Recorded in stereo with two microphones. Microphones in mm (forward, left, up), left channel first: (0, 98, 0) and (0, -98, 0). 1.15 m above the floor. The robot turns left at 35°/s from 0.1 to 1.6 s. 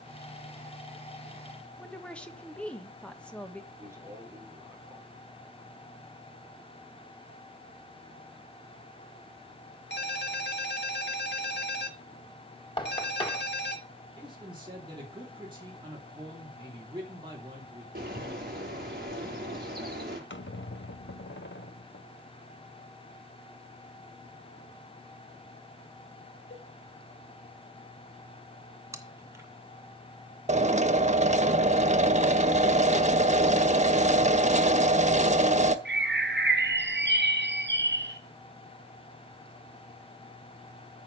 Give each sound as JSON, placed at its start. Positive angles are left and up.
{"t": 1.8, "sound": "a woman speaking", "side_deg": 5, "distance_m": 1.2}
{"t": 3.7, "sound": "a man speaking", "side_deg": -15, "distance_m": 3.5}
{"t": 9.9, "sound": "a ringtone", "side_deg": 60, "distance_m": 1.5}
{"t": 12.8, "sound": "knocking", "side_deg": 25, "distance_m": 1.2}
{"t": 14.2, "sound": "a man speaking", "side_deg": -25, "distance_m": 3.0}
{"t": 17.9, "sound": "a bird", "side_deg": -50, "distance_m": 3.5}
{"t": 20.3, "sound": "a squeak", "side_deg": 75, "distance_m": 0.8}
{"t": 26.5, "sound": "a cowbell", "side_deg": 75, "distance_m": 5.5}
{"t": 28.9, "sound": "chewing", "side_deg": -15, "distance_m": 1.0}
{"t": 30.5, "sound": "a drill", "side_deg": -35, "distance_m": 0.9}
{"t": 35.9, "sound": "a bird", "side_deg": -65, "distance_m": 1.1}